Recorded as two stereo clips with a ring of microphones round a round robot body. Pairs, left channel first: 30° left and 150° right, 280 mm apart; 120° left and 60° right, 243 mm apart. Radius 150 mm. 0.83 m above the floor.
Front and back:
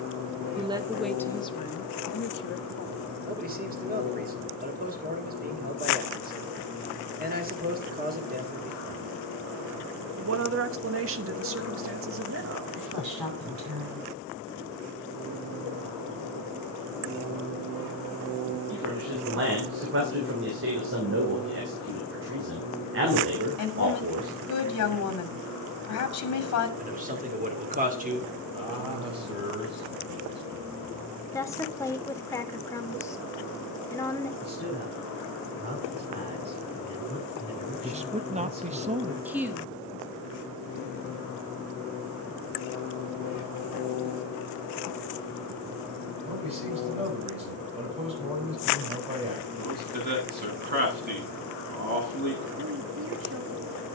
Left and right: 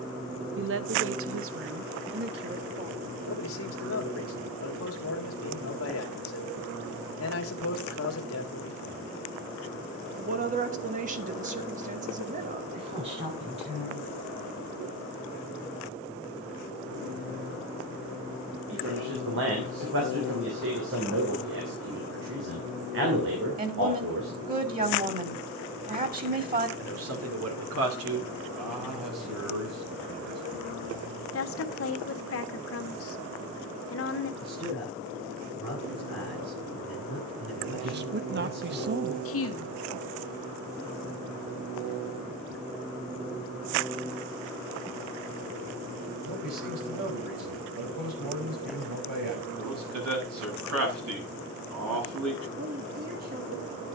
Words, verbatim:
He led the way to his room and the turret followed. Nobody seems to know the reason, but a post-mortem is being held by Edmund, said Dave. And I suppose the cause of death will be found. What other explanation do the circumstances admit? A shopping turn. He furnishes the land, sequestered from the estate of some noble he executed for treason, and the labor, and all woman, force. Good young woman. Perhaps you may find... And it was something of what it would cost you. Ah, sirs. Dust a plate with cracker crumbs. And on the... Still have rough as eyes. This would not be sold. Hugh. Nobody seems to know the reason, but a post-mortem is being held by Adam. Those cadets are crafty. Awfully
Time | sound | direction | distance
0.6 | a woman speaking | 85° right | 1.0 m
3.3 | a man speaking | 150° left | 2.0 m
10.2 | a woman speaking | 115° right | 1.2 m
12.7 | a woman speaking | 130° right | 7.5 m
18.7 | a man speaking | 105° right | 3 m
23.6 | a woman speaking | 5° right | 2.5 m
26.8 | a man speaking | 90° right | 3 m
28.5 | a man speaking | 80° right | 5 m
31.3 | a woman speaking | 110° left | 1.6 m
34.4 | a man speaking | 85° right | 9.5 m
37.8 | a man speaking | 90° right | 0.9 m
39.2 | a woman speaking | 125° left | 1.6 m
46.2 | a man speaking | 80° right | 6.5 m
49.5 | a man speaking | 90° right | 9.5 m
52.6 | a woman speaking | 110° right | 2 m